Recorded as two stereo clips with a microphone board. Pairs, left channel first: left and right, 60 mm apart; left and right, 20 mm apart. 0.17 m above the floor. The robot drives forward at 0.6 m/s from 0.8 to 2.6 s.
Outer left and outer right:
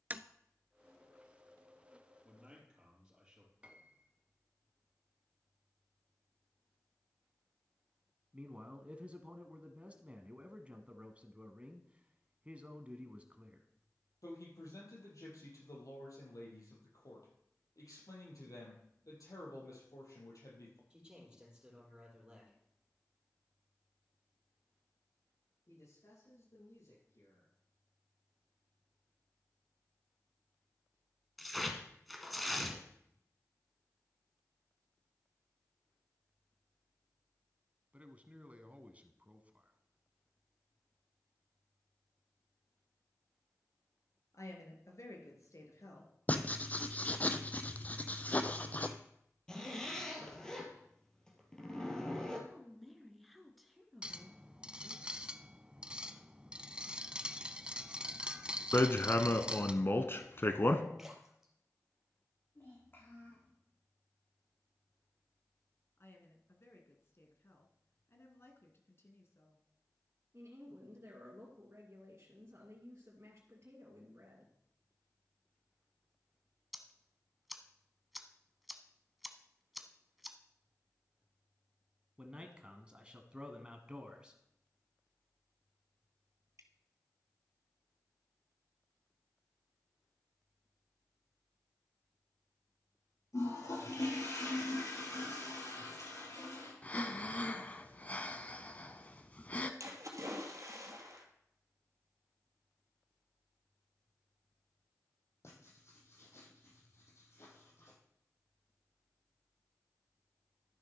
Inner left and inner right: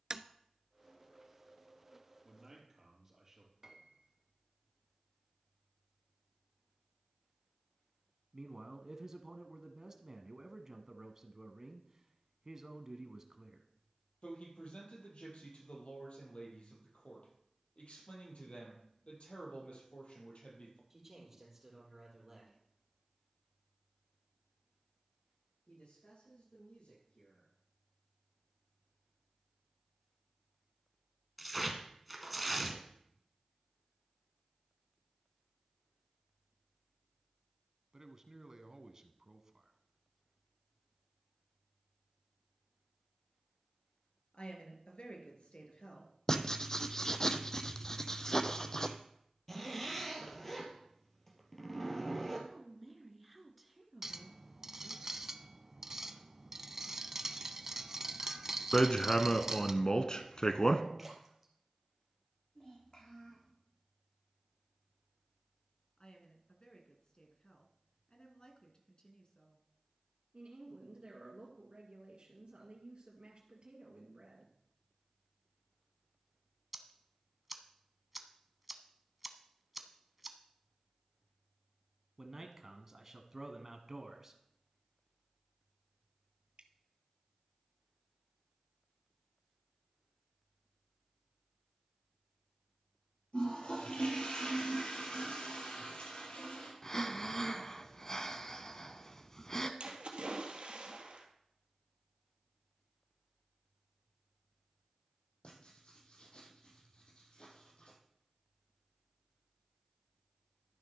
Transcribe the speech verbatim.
When night comes, I shall... Meanwhile, if his opponent were the best man who ever jumped the ropes into a ring, his own duty was clear. So he presented the gypsy to the lords and ladies of the court, explaining to them the terrible misfortune which had befallen. She changed and stood on her other leg. He discusses the music cure. But it was nearly always in profile. I am in a very good state of health. Oh, Mary, how terrible. Sledgehammer on mulch. Take one. I am in a very good state of health, and am likely to continue so. In England, there are local regulations on the use of mashed potato in bread. When night comes, I shall throw them outdoors.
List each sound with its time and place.
0.1 s tapping: 30° right (ahead or behind), 0.5 m
2.2 s a man speaking: 15° right (ahead or behind), 4.5 m
3.6 s a piano: 20° right (ahead or behind), 1.5 m
8.3 s a man speaking: 25° right (ahead or behind), 1.1 m
14.2 s a man speaking: 75° left (ahead or behind), 4.5 m
20.9 s a man speaking: 15° right (ahead or behind), 4.5 m
25.7 s a man speaking: 60° left (ahead or behind), 7.5 m
31.4 s tearing paper: centre (ahead or behind), 1.4 m
37.9 s a man speaking: 25° right (ahead or behind), 1.1 m
44.3 s a woman speaking: 65° left (ahead or behind), 3 m
46.3 s writing: 30° left (ahead or behind), 1.0 m
49.5 s a zipper: 15° left (ahead or behind), 2.5 m
52.5 s a woman speaking: centre (ahead or behind), 2.0 m
54.0 s a clink: 20° right (ahead or behind), 0.6 m
58.7 s hammering: 45° left (ahead or behind), 0.9 m
61.0 s a splash: 5° right (ahead or behind), 2.5 m
62.5 s a child speaking: 40° left (ahead or behind), 5.5 m
66.0 s a woman speaking: 45° left (ahead or behind), 2 m
70.3 s a woman speaking: 45° right (ahead or behind), 2.5 m
76.7 s ticking: centre (ahead or behind), 1.0 m
82.2 s a man speaking: 15° right (ahead or behind), 1.2 m
86.6 s dripping: 65° right (ahead or behind), 1.1 m
93.3 s a toilet flushing: 70° left (ahead or behind), 4.5 m
96.8 s breathing: 30° left (ahead or behind), 0.9 m
99.8 s a splash: 65° right (ahead or behind), 2 m
105.4 s writing: 55° left (ahead or behind), 3.5 m